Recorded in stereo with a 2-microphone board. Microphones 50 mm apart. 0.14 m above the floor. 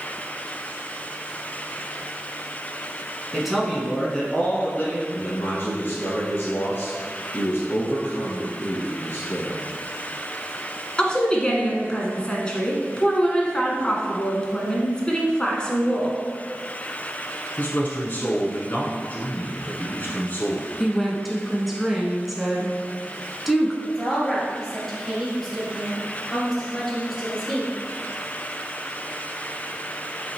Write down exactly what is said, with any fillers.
And tell me, Lord, that all the living... And the imagine discovering his loss, he was overcome with grief and despair. Up to the beginning of the present century, poor women found profitable employment spinning flax or wool. This Western soul did not dream of the Eastern soul. He went to Prince Ring and said, Duke. It's all right, he said to Katie, who stood near, almost as much interested as he.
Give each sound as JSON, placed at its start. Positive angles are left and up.
{"t": 3.3, "sound": "a man speaking", "side_deg": -10, "distance_m": 1.5}
{"t": 5.1, "sound": "a man speaking", "side_deg": 35, "distance_m": 1.5}
{"t": 11.0, "sound": "a woman speaking", "side_deg": 20, "distance_m": 1.2}
{"t": 17.6, "sound": "a man speaking", "side_deg": 35, "distance_m": 1.3}
{"t": 20.8, "sound": "a woman speaking", "side_deg": -5, "distance_m": 1.3}
{"t": 23.8, "sound": "a woman speaking", "side_deg": 5, "distance_m": 2.5}